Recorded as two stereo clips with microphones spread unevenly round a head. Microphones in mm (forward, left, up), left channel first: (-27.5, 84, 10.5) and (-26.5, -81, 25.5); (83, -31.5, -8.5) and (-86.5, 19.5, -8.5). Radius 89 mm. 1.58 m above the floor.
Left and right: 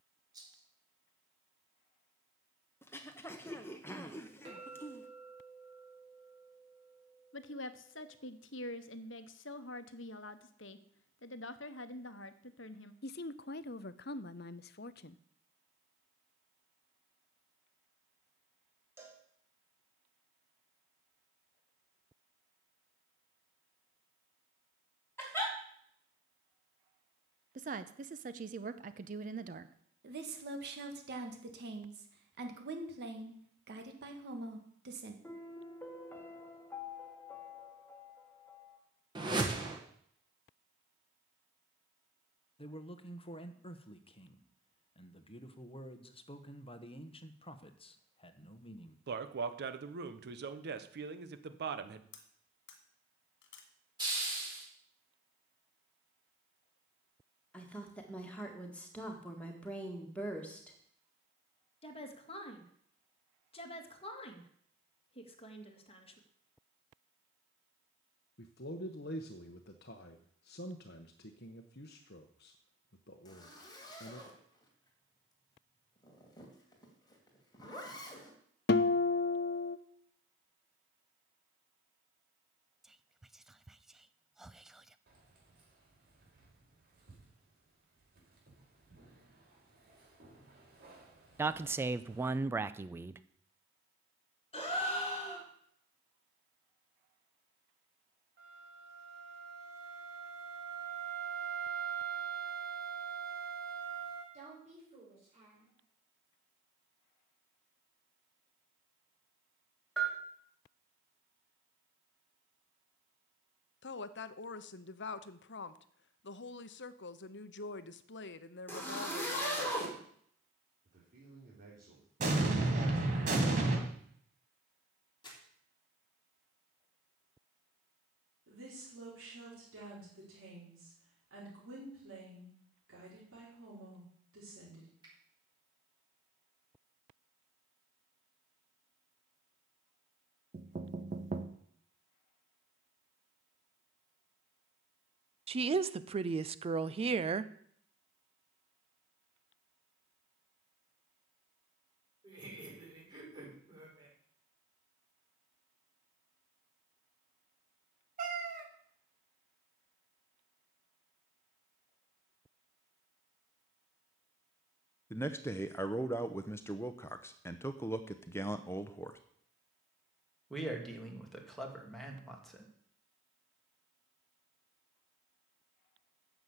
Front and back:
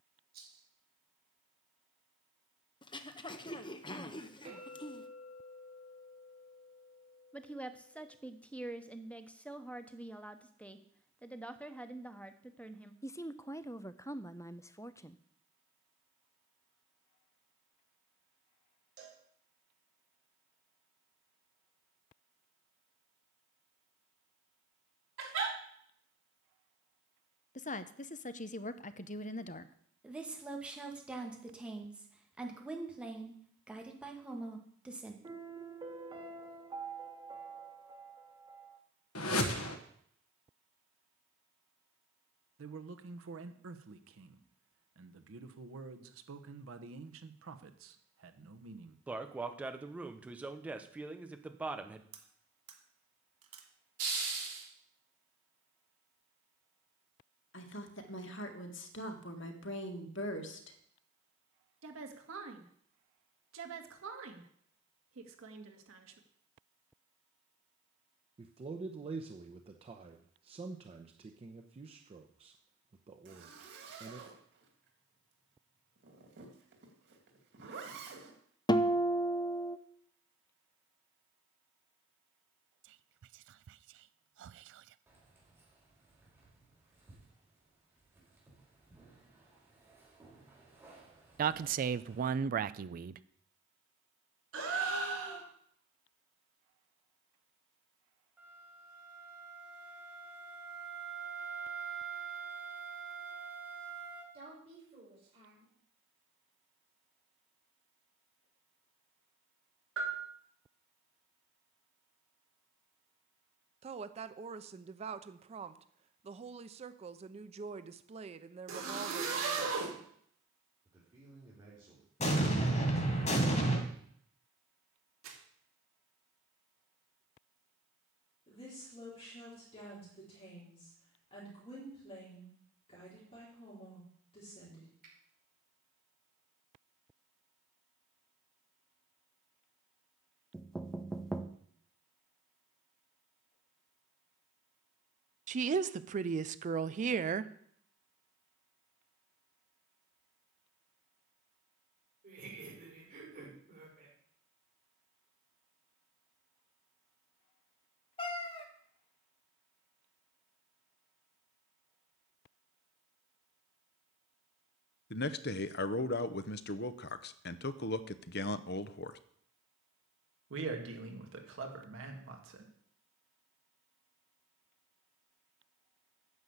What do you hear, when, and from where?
0.3 s a rattle: 155° right, 3 m
2.8 s throat clearing: 15° left, 0.7 m
4.5 s a clink: 145° right, 5 m
7.3 s a woman speaking: 65° left, 0.9 m
13.0 s a woman speaking: 60° left, 0.6 m
19.0 s a cowbell: 165° right, 3 m
25.2 s a giggle: 170° left, 5.5 m
27.6 s a woman speaking: 55° right, 0.7 m
30.0 s a woman speaking: 110° right, 2 m
35.2 s a piano: 165° left, 1.3 m
39.1 s a whoosh: 20° right, 1.6 m
42.6 s a man speaking: 150° left, 1.2 m
49.1 s a man speaking: 115° right, 1.1 m
52.1 s cutlery clinking: 105° left, 1.8 m
54.0 s a hiss: 155° right, 7 m
57.5 s a woman speaking: 5° left, 1.9 m
61.8 s a woman speaking: 150° left, 2 m
68.4 s a man speaking: 110° left, 0.8 m
73.2 s a zipper: 160° left, 2.5 m
78.7 s a guitar: 50° left, 0.5 m
82.8 s whispering: 175° right, 0.5 m
85.1 s keys jangling: 120° right, 5 m
91.4 s a man speaking: 160° right, 0.6 m
94.5 s a gasp: 150° left, 5.5 m
98.4 s a flute: 115° right, 3.5 m
104.3 s a woman speaking: 135° right, 4.5 m
110.0 s a bell: straight behind, 4 m
113.8 s a woman speaking: 105° left, 0.8 m
118.7 s a zipper: 170° left, 3.5 m
120.8 s a man speaking: 130° right, 3.5 m
122.2 s an explosion: 60° right, 2 m
125.2 s crumpling: 155° left, 3.5 m
128.5 s a woman speaking: 75° right, 5 m
135.0 s a finger snap: 155° right, 5 m
140.5 s knocking: 100° right, 0.9 m
145.5 s a woman speaking: 145° right, 0.6 m
152.2 s laughter: 155° right, 7 m
158.2 s a cat meowing: 70° right, 1.3 m
165.1 s a man speaking: 10° left, 0.7 m
170.5 s a man speaking: straight behind, 2.5 m